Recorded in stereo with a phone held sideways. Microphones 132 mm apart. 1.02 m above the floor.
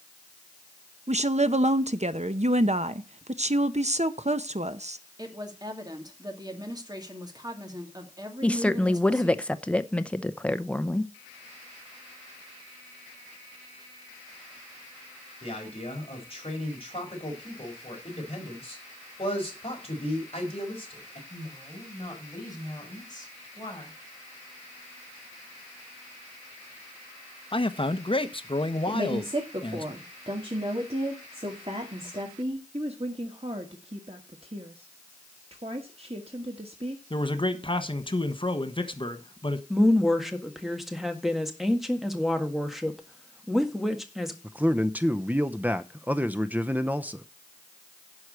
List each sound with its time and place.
1.1 s a woman speaking: 60° right (ahead or behind), 0.6 m
5.2 s a woman speaking: 30° right (ahead or behind), 2 m
8.4 s a woman speaking: 10° left (ahead or behind), 0.7 m
15.4 s a man speaking: 45° left (ahead or behind), 4.5 m
21.3 s a woman speaking: 30° left (ahead or behind), 6.5 m
27.5 s a man speaking: 40° left (ahead or behind), 0.9 m
28.9 s a woman speaking: 50° right (ahead or behind), 2.5 m
32.7 s a woman speaking: 50° right (ahead or behind), 1.3 m
37.1 s a man speaking: 40° left (ahead or behind), 1.2 m
39.7 s a woman speaking: centre (ahead or behind), 1.6 m
44.4 s a man speaking: 10° right (ahead or behind), 0.6 m